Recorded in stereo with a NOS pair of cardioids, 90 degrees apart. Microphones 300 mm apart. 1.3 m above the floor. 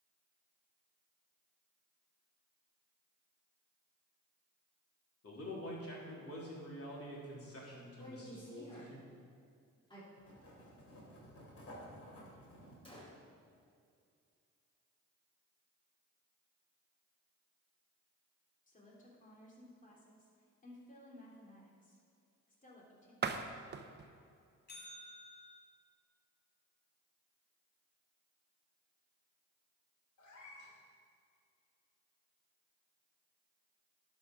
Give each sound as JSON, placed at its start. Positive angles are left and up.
{"t": 5.2, "sound": "a man speaking", "azimuth_deg": 50, "distance_m": 3.5}
{"t": 8.0, "sound": "a woman speaking", "azimuth_deg": 15, "distance_m": 3.5}
{"t": 10.2, "sound": "writing", "azimuth_deg": 50, "distance_m": 3.5}
{"t": 12.8, "sound": "a gunshot", "azimuth_deg": 15, "distance_m": 2.5}
{"t": 18.7, "sound": "a woman speaking", "azimuth_deg": 25, "distance_m": 3.0}
{"t": 23.2, "sound": "a door slam", "azimuth_deg": -35, "distance_m": 0.7}
{"t": 24.7, "sound": "a bell", "azimuth_deg": 35, "distance_m": 2.5}
{"t": 30.2, "sound": "a cat meowing", "azimuth_deg": 70, "distance_m": 3.5}